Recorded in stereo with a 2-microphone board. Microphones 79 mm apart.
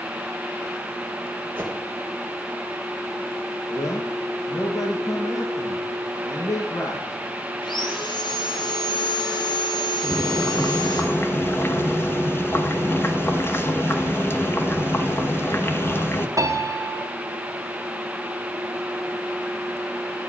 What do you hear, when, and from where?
1.6 s a whoosh: 25° right (ahead or behind), 2.5 m
3.7 s a man speaking: 40° left (ahead or behind), 2.5 m
7.6 s sawing: 70° left (ahead or behind), 3 m
10.0 s boiling: 30° left (ahead or behind), 1.1 m
16.4 s a piano: 50° right (ahead or behind), 1.1 m